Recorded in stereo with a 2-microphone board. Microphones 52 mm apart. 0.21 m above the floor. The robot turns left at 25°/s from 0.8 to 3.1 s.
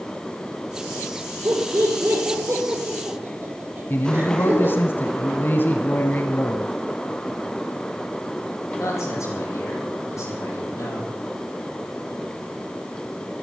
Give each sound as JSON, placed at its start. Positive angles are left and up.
{"t": 1.4, "sound": "laughter", "side_deg": -75, "distance_m": 5.5}
{"t": 3.9, "sound": "a man speaking", "side_deg": 40, "distance_m": 1.5}
{"t": 8.8, "sound": "a man speaking", "side_deg": 75, "distance_m": 6.5}